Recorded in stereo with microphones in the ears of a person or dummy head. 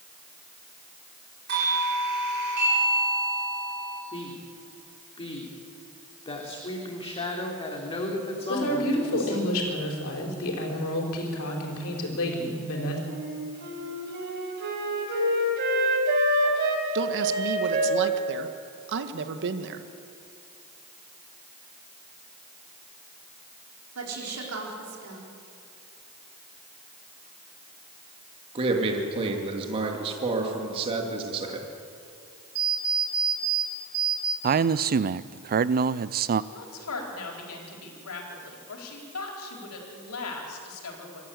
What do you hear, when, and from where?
1.5 s a doorbell: 55° right (ahead or behind), 5 m
4.1 s a woman speaking: 25° left (ahead or behind), 3.5 m
8.5 s a woman speaking: 80° left, 4 m
13.1 s a flute: 55° right (ahead or behind), 4 m
16.9 s a woman speaking: 65° right (ahead or behind), 1.3 m
23.9 s a woman speaking: 80° right, 4.5 m
28.6 s a man speaking: 35° right (ahead or behind), 2.5 m
32.5 s an alarm clock: 60° right (ahead or behind), 3 m
34.4 s a man speaking: 45° right (ahead or behind), 0.6 m
36.5 s a woman speaking: 85° left, 4.5 m